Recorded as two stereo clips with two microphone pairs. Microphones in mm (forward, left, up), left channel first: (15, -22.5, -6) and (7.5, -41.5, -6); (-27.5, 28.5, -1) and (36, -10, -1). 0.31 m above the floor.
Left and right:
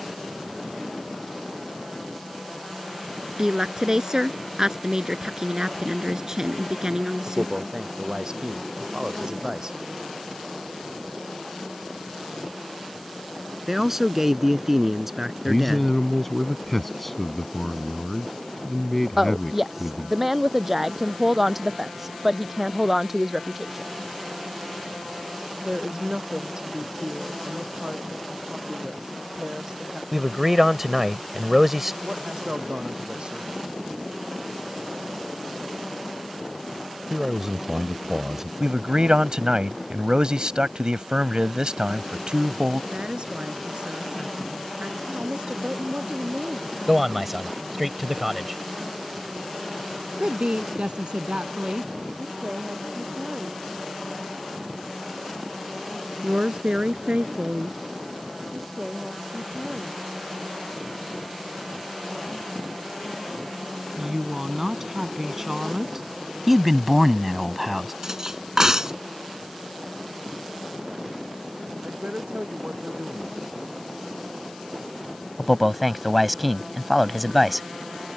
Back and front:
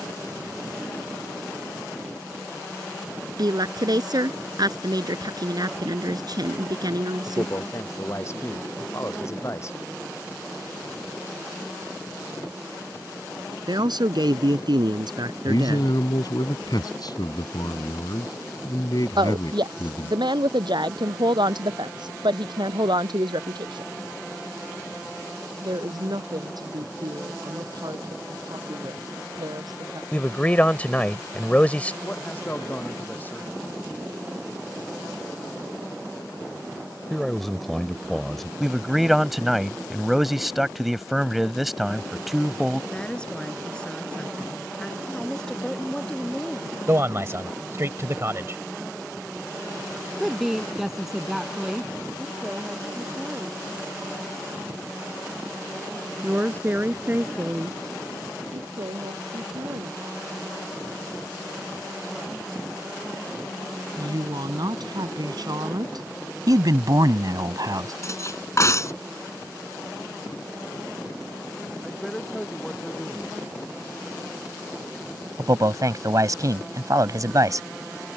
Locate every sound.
3.4 s a woman speaking: 55° right
7.3 s a man speaking: 160° right
13.7 s a man speaking: 35° right
15.5 s a man speaking: 150° left
19.2 s a woman speaking: 30° right
25.6 s a woman speaking: 55° right
30.1 s a man speaking: 170° right
32.0 s a man speaking: 145° right
37.1 s a man speaking: 130° right
38.6 s a man speaking: 120° right
42.9 s a woman speaking: 135° right
45.1 s a woman speaking: 130° right
46.9 s a man speaking: 35° right
50.2 s a woman speaking: 115° right
52.2 s a woman speaking: 105° right
56.2 s a woman speaking: 95° right
58.5 s a woman speaking: 30° right
64.0 s a woman speaking: 40° right
66.5 s a man speaking: 30° right
68.0 s cutlery clinking: 165° right
71.8 s a man speaking: 130° right
75.4 s a man speaking: 25° right